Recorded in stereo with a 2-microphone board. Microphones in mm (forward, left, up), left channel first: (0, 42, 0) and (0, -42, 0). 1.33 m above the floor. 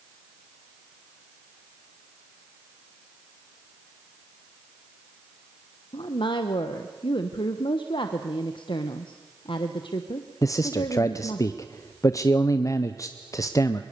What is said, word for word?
On my word, you improve most rapidly in externals, added the trooper. His sister tried to speak, but she only managed to stammer.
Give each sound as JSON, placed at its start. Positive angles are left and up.
{"t": 5.9, "sound": "a woman speaking", "side_deg": 70, "distance_m": 1.1}
{"t": 10.4, "sound": "a man speaking", "side_deg": 40, "distance_m": 0.7}